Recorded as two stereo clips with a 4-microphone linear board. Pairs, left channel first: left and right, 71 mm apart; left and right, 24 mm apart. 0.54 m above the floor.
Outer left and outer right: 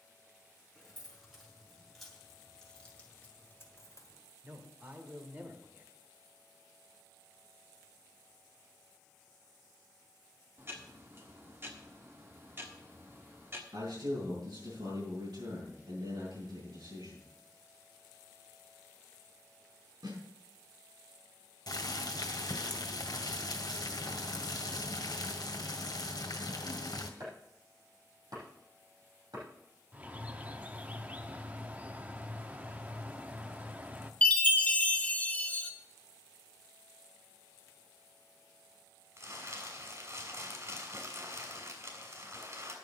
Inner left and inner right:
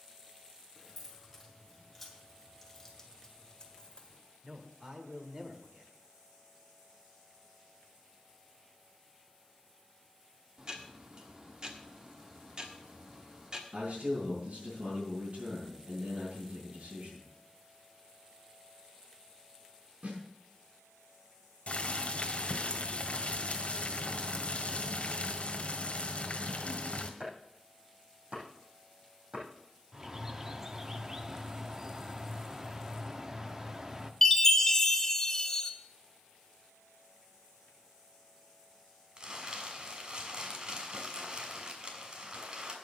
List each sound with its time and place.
0.8 s keys jangling: 5° right (ahead or behind), 4 m; by 4.2 s 55° left (ahead or behind), 1.5 m
4.4 s a man speaking: 25° right (ahead or behind), 2 m
10.6 s ticking: 35° right (ahead or behind), 1.5 m
13.7 s a man speaking: 80° right, 7 m
20.0 s a snare drum: 75° right (ahead or behind), 5 m
21.7 s boiling: 65° left (ahead or behind), 1.7 m
27.2 s chopping: 60° right (ahead or behind), 7 m
29.9 s a bird: 20° right (ahead or behind), 0.8 m
34.2 s a chime: 20° left (ahead or behind), 1.1 m
39.2 s crumpling: 45° right (ahead or behind), 2.5 m